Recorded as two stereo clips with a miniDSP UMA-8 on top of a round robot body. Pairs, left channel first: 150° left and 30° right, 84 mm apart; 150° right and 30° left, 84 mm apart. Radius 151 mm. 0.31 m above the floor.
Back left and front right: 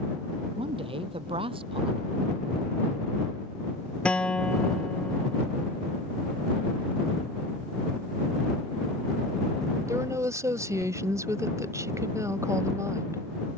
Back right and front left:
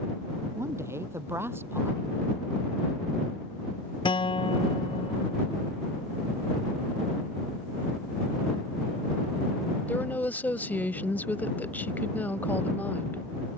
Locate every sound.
0.6 s a woman speaking: 30° right; by 2.1 s 35° right
4.0 s a guitar: 130° right
9.9 s a woman speaking: 80° right